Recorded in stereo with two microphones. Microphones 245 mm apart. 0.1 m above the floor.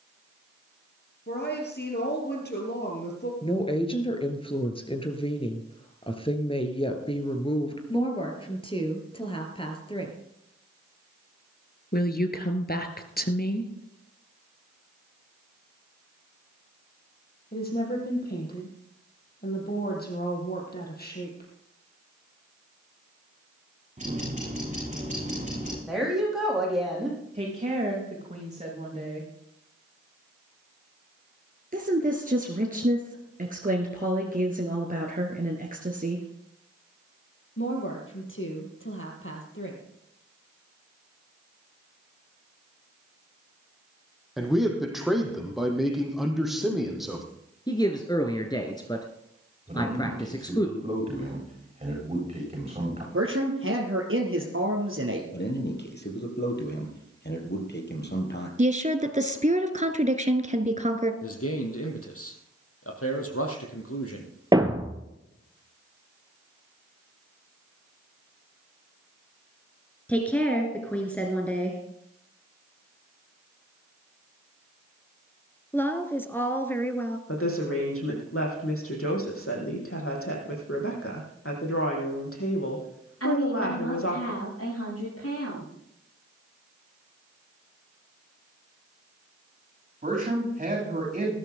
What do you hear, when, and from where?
1.3 s a woman speaking: 45° left (ahead or behind), 2.5 m
3.4 s a woman speaking: 20° left (ahead or behind), 1.7 m
7.9 s a woman speaking: 20° left (ahead or behind), 2 m
11.9 s a woman speaking: 40° left (ahead or behind), 1.6 m
17.5 s a woman speaking: 40° left (ahead or behind), 3.5 m
24.0 s ticking: 30° right (ahead or behind), 8.5 m
25.9 s a woman speaking: centre (ahead or behind), 5.5 m
27.3 s a woman speaking: 30° right (ahead or behind), 6 m
31.7 s a woman speaking: 35° right (ahead or behind), 1.8 m
37.6 s a woman speaking: 55° left (ahead or behind), 3.5 m
44.4 s a man speaking: centre (ahead or behind), 3 m
47.7 s a man speaking: 15° left (ahead or behind), 1.3 m
49.7 s a man speaking: 25° right (ahead or behind), 9.5 m
53.1 s a man speaking: 55° right (ahead or behind), 2 m
55.3 s a man speaking: 45° left (ahead or behind), 3 m
58.6 s a woman speaking: 30° right (ahead or behind), 1.2 m
61.2 s a man speaking: 65° left (ahead or behind), 2.5 m
64.5 s a thud: 15° right (ahead or behind), 1.2 m
70.1 s a woman speaking: 5° left (ahead or behind), 1.8 m
75.7 s a woman speaking: 10° left (ahead or behind), 1.2 m
77.3 s a woman speaking: 65° left (ahead or behind), 4 m
83.2 s a woman speaking: 70° left (ahead or behind), 8.5 m
90.0 s a man speaking: 30° right (ahead or behind), 7.5 m